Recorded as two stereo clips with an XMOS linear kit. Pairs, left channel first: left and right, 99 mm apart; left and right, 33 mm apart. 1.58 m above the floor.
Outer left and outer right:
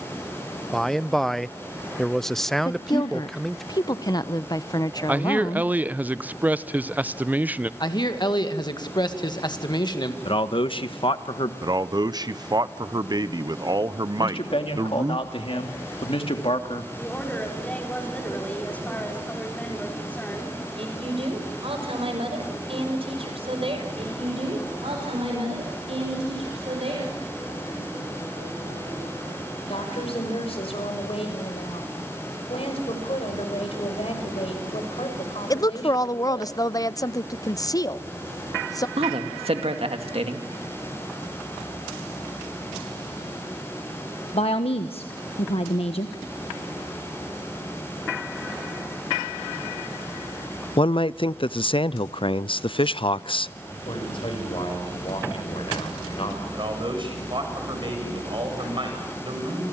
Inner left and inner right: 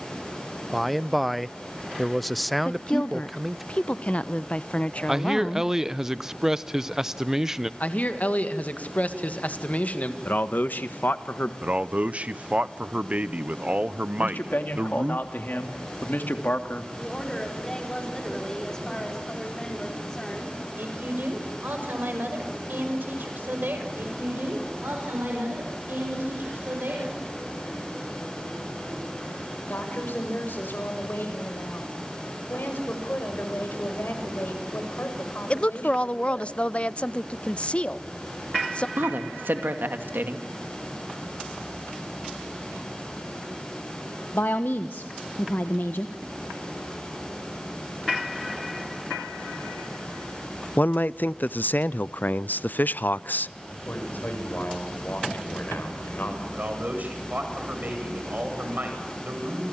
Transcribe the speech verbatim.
By and by, there was a sound but of people Gilbert, coming to... People cannot live by furniture alone. I hear Elliot has expressed his estimation of... I hear Elliot has expressed his estimation of... But although she fought for her... But although she fought for her baby with all her might... Mister Benyon the called root... out to him, but Mister Barker... The order of the day was literally, as far as colored men were concerned, mm-hmm. I'll tell my mother, being teachers for there. Mm-hmm. I'll tell my mother, being teachers for there. Doctors and nurses are on the way here now. It looked for all the world as though they had something to conceal. So Adam, said Bertha, hesitating. By all means, replied the Major. One might think that the sandhill cranes, the fish hawks... What did tell you while walking around? Although she fought for her baby with all her might,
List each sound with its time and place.
0.7 s a man speaking: 5° left (ahead or behind), 0.5 m
2.6 s a woman speaking: 40° left (ahead or behind), 0.9 m
5.1 s a man speaking: 15° right (ahead or behind), 0.7 m
7.8 s a man speaking: 45° left (ahead or behind), 2.0 m
10.2 s a man speaking: 60° left (ahead or behind), 1.3 m
11.6 s a man speaking: 45° right (ahead or behind), 0.9 m
14.2 s a man speaking: 65° left (ahead or behind), 2.5 m
17.0 s a woman speaking: 15° left (ahead or behind), 5.5 m
20.8 s a woman speaking: 70° right (ahead or behind), 5.5 m
23.9 s a woman speaking: 80° right, 6 m
29.7 s a woman speaking: 75° left (ahead or behind), 6 m
35.5 s a woman speaking: 40° left (ahead or behind), 0.6 m
39.0 s a woman speaking: 85° right, 2.5 m
44.3 s a woman speaking: 80° left, 1.2 m
50.8 s a man speaking: 60° left (ahead or behind), 0.5 m
53.7 s a man speaking: 60° left (ahead or behind), 7 m
56.5 s a man speaking: 55° right (ahead or behind), 7.5 m